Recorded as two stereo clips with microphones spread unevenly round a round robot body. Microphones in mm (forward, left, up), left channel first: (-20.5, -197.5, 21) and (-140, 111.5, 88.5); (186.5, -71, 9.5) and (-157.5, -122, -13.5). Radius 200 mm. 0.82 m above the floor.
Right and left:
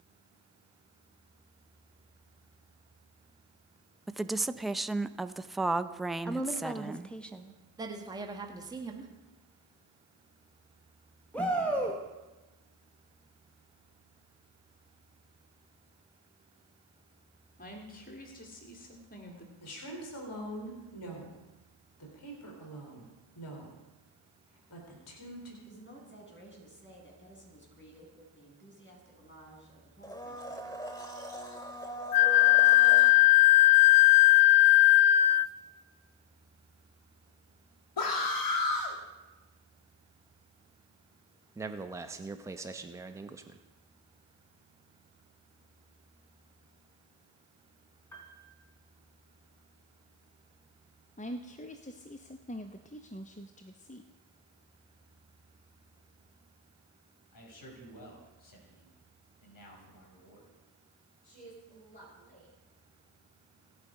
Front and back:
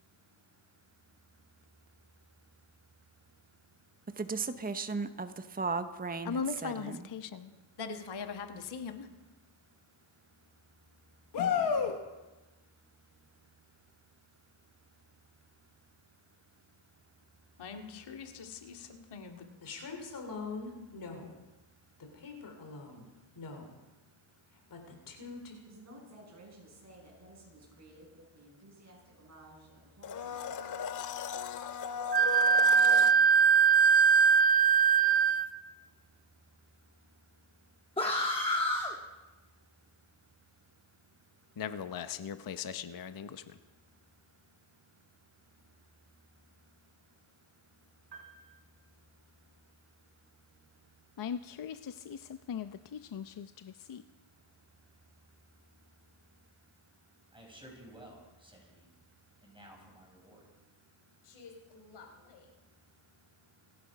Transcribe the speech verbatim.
With the dissipation of the fog, rain had set in. Hesitation. That is, if I ever happen to see him. I'm curious to see something of the... The shrimps alone, no. The paper alone, no. But the two... To... There's no exaggeration to say that Edison was created with the enthusiastic homage of... Nevertheless, in your place, I should marry the Englishman. I am curious to see something of the teaching she was to receive. I have served you well, said he, and now for my reward. She is lovely.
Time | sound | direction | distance
4.1 | a woman speaking | 140° right | 0.8 m
6.2 | a woman speaking | 5° left | 1.0 m
7.8 | a woman speaking | 25° left | 1.6 m
11.3 | a shout | 5° left | 1.4 m
17.6 | a woman speaking | straight ahead | 1.9 m
19.6 | a woman speaking | 25° right | 3.5 m
25.6 | a woman speaking | 125° right | 6.5 m
30.0 | a blender | 20° left | 0.7 m
32.1 | a flute | 105° right | 0.7 m
38.0 | a scream | 70° right | 1.7 m
41.5 | a man speaking | 20° left | 0.7 m
48.1 | a piano | 155° right | 3.5 m
51.2 | a woman speaking | 10° right | 0.6 m
57.3 | a man speaking | 95° right | 6 m
61.2 | a woman speaking | straight ahead | 5.5 m